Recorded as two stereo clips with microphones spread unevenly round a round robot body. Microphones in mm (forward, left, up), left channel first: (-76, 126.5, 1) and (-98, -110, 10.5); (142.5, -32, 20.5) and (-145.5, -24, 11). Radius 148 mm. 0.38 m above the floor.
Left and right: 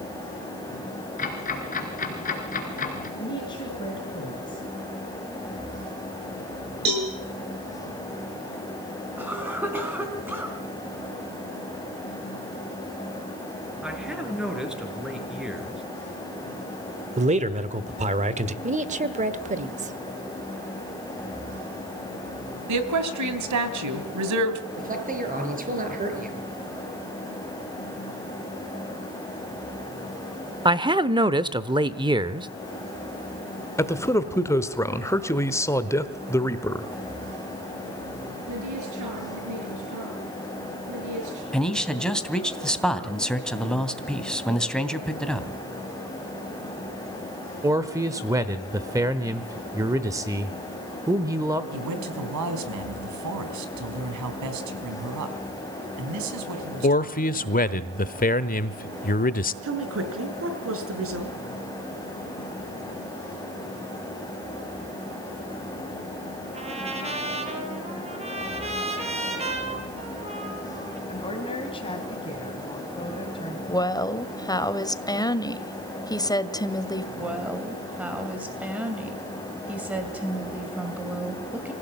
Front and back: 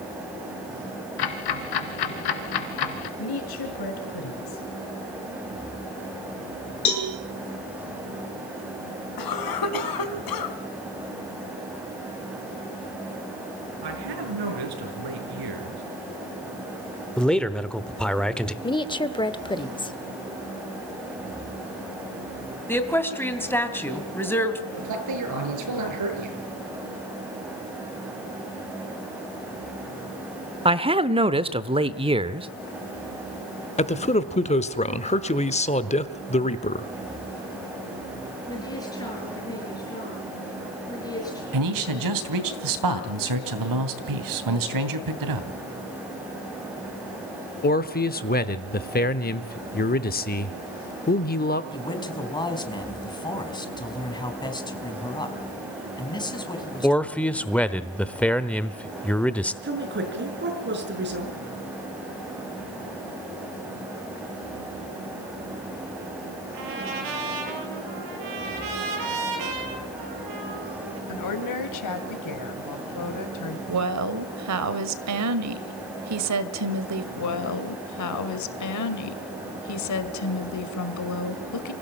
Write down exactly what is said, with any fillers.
Later medical papyri contain miniature bread puddings. The equestrian statue reserved. Reflect that your audience will not hurt you. I have noticed of late years. At the foot of Pluto's throne, Hercules saw Death the Reaper. Anish had just reached the spot in search of the lost piece when the stranger picked it up. Orpheus wedded the fair nymph Eurydice, whom he loved. He went to the wise men in the forest to learn how best to bring her up. And this is what he was Orpheus told. wedded the fair nymph Eurydice. Tell me quickly, what was the result? An ordinary chat began. Well, how is Annie? He said timidly. Well, how is Annie? He said timidly from below. Look at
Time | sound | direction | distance
1.2 | ticking | 20° left | 2 m
3.2 | a woman speaking | 10° left | 5.5 m
6.8 | a cowbell | 35° right | 7.5 m
9.2 | a cough | 10° right | 3 m
13.8 | a man speaking | 175° left | 5 m
17.2 | a man speaking | 90° right | 1.2 m
18.6 | a woman speaking | 65° right | 1.2 m
22.7 | a woman speaking | 85° right | 2.5 m
24.8 | a man speaking | 155° right | 7 m
30.6 | a man speaking | 145° right | 0.8 m
33.8 | a man speaking | 30° left | 1.1 m
38.5 | a woman speaking | 80° right | 5.5 m
41.5 | a man speaking | 170° left | 2.5 m
47.6 | a man speaking | 25° right | 0.8 m
51.7 | a man speaking | 80° right | 4 m
56.8 | a man speaking | 85° left | 0.9 m
59.6 | a woman speaking | 125° right | 5.5 m
66.5 | a trumpet | 160° right | 5.5 m
71.1 | a woman speaking | 15° left | 3 m
73.7 | a woman speaking | 155° left | 1.6 m
77.2 | a woman speaking | 10° right | 2.5 m